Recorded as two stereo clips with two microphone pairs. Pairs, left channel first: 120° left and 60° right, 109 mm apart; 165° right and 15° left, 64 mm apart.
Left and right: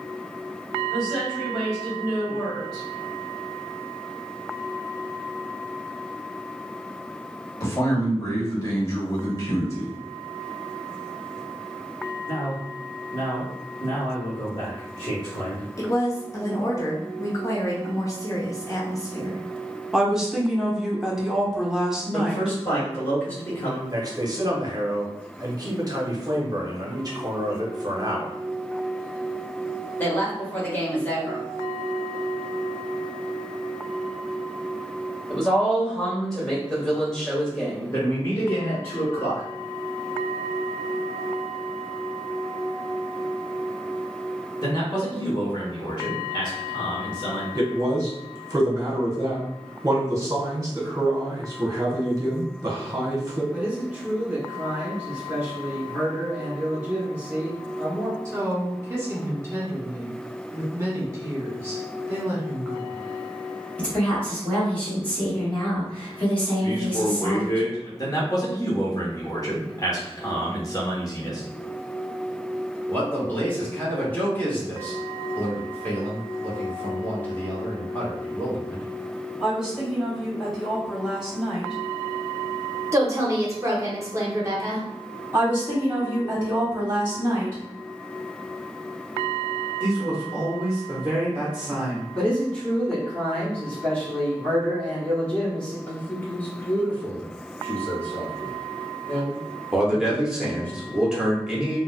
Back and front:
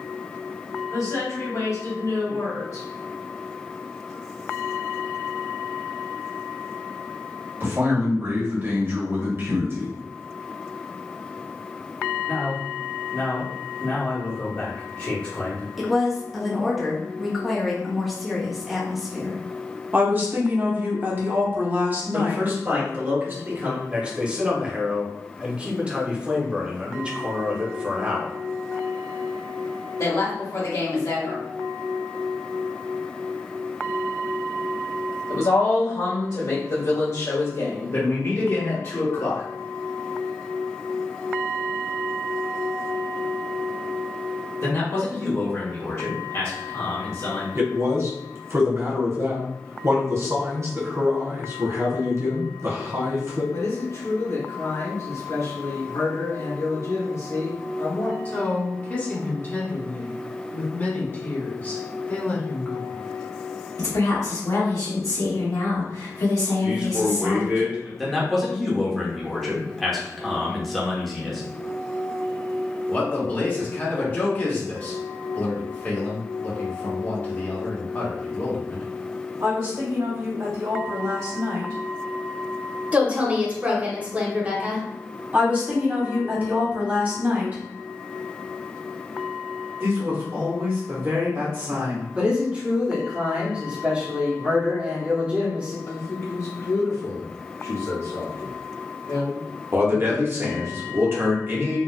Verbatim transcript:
A century wasted no words. A fireman braved the danger with impunity. Now, now, now I will go back, she exclaimed. It was of an order requiring a more serious atmosphere. I was thinking of you at the opera last night. From first bite, the locust become... Next, they sit on the harrow and keep a tiny flame burning on each corner of it for an hour. They left before the game is over. It was all hum to make the villain show his game. Then we meet again at two o'clock. Then that wasn't you over in the orchard? Asked Tom in sullen. It was, for the matter of that. One of the signs that her eyes were having again the high flip. But is it true that crimes, especially murder and illegitimacy, are more... So, kissing him tenderly, with many tears, they let him go. It's perhaps as well he shouldn't see her now, for they say her face is sad. Then that wasn't you over in the orchard? Asked Tom in some uneasiness. What the blazes kind of a joke is this? Blurted Phelan, looking from one to the other in utter bewilderment. I was thinking of you at the opera last night. Don't tell me it's broken, exclaimed Rebecca. I was thinking of you at the opera last night. This was always a very bad sign. But is it true that crimes, especially murder and illegitimacy... I think it was beautiful, she said softly. And by the deadly sands will turn any...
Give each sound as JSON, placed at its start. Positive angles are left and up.
{"t": 0.9, "sound": "a woman speaking", "azimuth_deg": -145, "distance_m": 2.0}
{"t": 7.6, "sound": "a man speaking", "azimuth_deg": 60, "distance_m": 1.6}
{"t": 12.3, "sound": "a man speaking", "azimuth_deg": 140, "distance_m": 1.1}
{"t": 15.8, "sound": "a woman speaking", "azimuth_deg": 100, "distance_m": 0.8}
{"t": 19.9, "sound": "a woman speaking", "azimuth_deg": 20, "distance_m": 0.7}
{"t": 22.1, "sound": "a man speaking", "azimuth_deg": 50, "distance_m": 1.6}
{"t": 23.9, "sound": "a man speaking", "azimuth_deg": -45, "distance_m": 0.8}
{"t": 30.0, "sound": "a woman speaking", "azimuth_deg": -170, "distance_m": 1.3}
{"t": 35.3, "sound": "a woman speaking", "azimuth_deg": -155, "distance_m": 1.7}
{"t": 37.9, "sound": "a man speaking", "azimuth_deg": 175, "distance_m": 1.6}
{"t": 44.6, "sound": "a man speaking", "azimuth_deg": 160, "distance_m": 1.7}
{"t": 47.5, "sound": "a man speaking", "azimuth_deg": -10, "distance_m": 1.2}
{"t": 53.5, "sound": "a man speaking", "azimuth_deg": -135, "distance_m": 2.0}
{"t": 58.2, "sound": "a woman speaking", "azimuth_deg": -115, "distance_m": 1.3}
{"t": 63.8, "sound": "a woman speaking", "azimuth_deg": -165, "distance_m": 1.9}
{"t": 66.6, "sound": "a man speaking", "azimuth_deg": 80, "distance_m": 1.2}
{"t": 68.0, "sound": "a man speaking", "azimuth_deg": 105, "distance_m": 0.9}
{"t": 72.9, "sound": "a man speaking", "azimuth_deg": 175, "distance_m": 1.1}
{"t": 79.4, "sound": "a woman speaking", "azimuth_deg": 25, "distance_m": 1.8}
{"t": 82.9, "sound": "a woman speaking", "azimuth_deg": -30, "distance_m": 0.9}
{"t": 85.3, "sound": "a woman speaking", "azimuth_deg": -10, "distance_m": 1.4}
{"t": 89.8, "sound": "a man speaking", "azimuth_deg": 10, "distance_m": 1.0}
{"t": 92.2, "sound": "a man speaking", "azimuth_deg": 55, "distance_m": 1.4}
{"t": 95.9, "sound": "a man speaking", "azimuth_deg": -170, "distance_m": 1.3}
{"t": 99.7, "sound": "a man speaking", "azimuth_deg": 20, "distance_m": 0.9}